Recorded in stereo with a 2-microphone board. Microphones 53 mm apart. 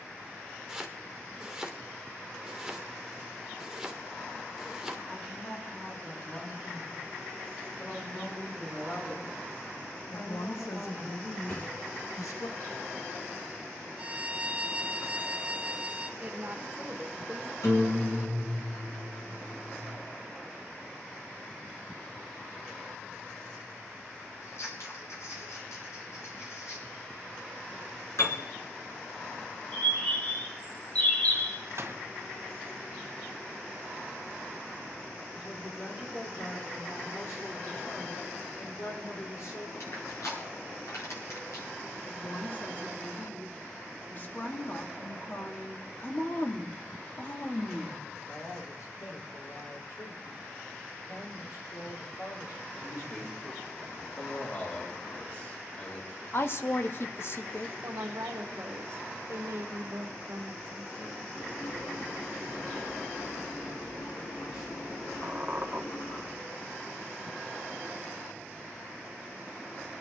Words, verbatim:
One says he believes he's what? It's not syllable. The judgment of God in my household return, and grandmother be servant. If one says he believes, he sprang up and cried, "Come on, follow me." Wow, that's kind of a loud church. Home next door to pharmacy. Can you speak from the hollow? I swore to keep the secret. For my bridal clothes, they made me both donuts instead.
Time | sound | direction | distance
0.7 | chopping | 5° right (ahead or behind) | 2 m
5.1 | a woman speaking | 50° left (ahead or behind) | 8.5 m
10.1 | a woman speaking | 80° left | 1.3 m
11.5 | a thud | 45° left (ahead or behind) | 4 m
14.0 | a violin | 25° right (ahead or behind) | 0.5 m
16.2 | a woman speaking | 30° right (ahead or behind) | 1.7 m
17.6 | a guitar | 75° left (ahead or behind) | 5 m
24.4 | scissors | 70° left (ahead or behind) | 5.5 m
28.2 | a piano | 75° left (ahead or behind) | 3 m
29.7 | a bird | 30° left (ahead or behind) | 5 m
31.7 | a gunshot | 60° right (ahead or behind) | 1.6 m
35.4 | a woman speaking | 75° left (ahead or behind) | 3 m
39.8 | crushing | 80° left | 7.5 m
42.1 | a woman speaking | 40° left (ahead or behind) | 1.8 m
48.3 | a man speaking | 85° left | 3.5 m
52.8 | a man speaking | 55° left (ahead or behind) | 5 m
54.2 | a man speaking | 40° left (ahead or behind) | 6 m
56.3 | a woman speaking | 50° left (ahead or behind) | 1.1 m
57.8 | a woman speaking | 75° right (ahead or behind) | 2 m
61.3 | writing | 75° left (ahead or behind) | 9 m
65.2 | a squeak | 35° right (ahead or behind) | 1.1 m